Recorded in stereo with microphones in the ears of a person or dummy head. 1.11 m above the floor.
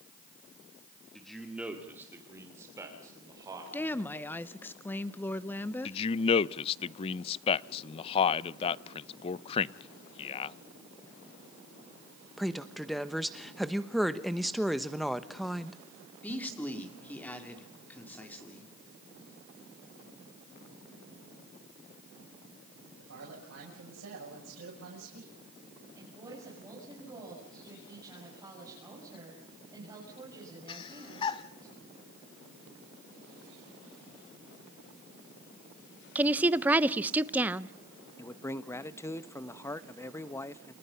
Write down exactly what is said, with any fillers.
Did you notice the green specks in the hide? Damn my eyes, exclaimed Lord Lambeth. Did you notice the green specks in the hide of that Prince Gorkrink? He asked. Pray, Doctor Danvers, have you heard any stories of an odd kind? Beastly, he added concisely. Varlet climbed from the saddle and stood upon his feet, and boys of molten gold stood each on a polished altar and held torches in their hands. Can you see the bride if you stoop down? It would bring gratitude from the heart of every wife and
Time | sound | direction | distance
1.1 | a man speaking | 5° left (ahead or behind) | 1.9 m
3.7 | a woman speaking | 15° left (ahead or behind) | 0.8 m
5.8 | a man speaking | 35° left (ahead or behind) | 0.5 m
12.4 | a woman speaking | centre (ahead or behind) | 1.0 m
16.2 | a man speaking | 10° left (ahead or behind) | 3.5 m
23.0 | a man speaking | 80° right | 8 m
25.9 | a woman speaking | 20° right (ahead or behind) | 7.5 m
30.7 | breathing | 30° left (ahead or behind) | 1.1 m
36.1 | a woman speaking | 5° right (ahead or behind) | 0.8 m
38.2 | a man speaking | 10° left (ahead or behind) | 0.9 m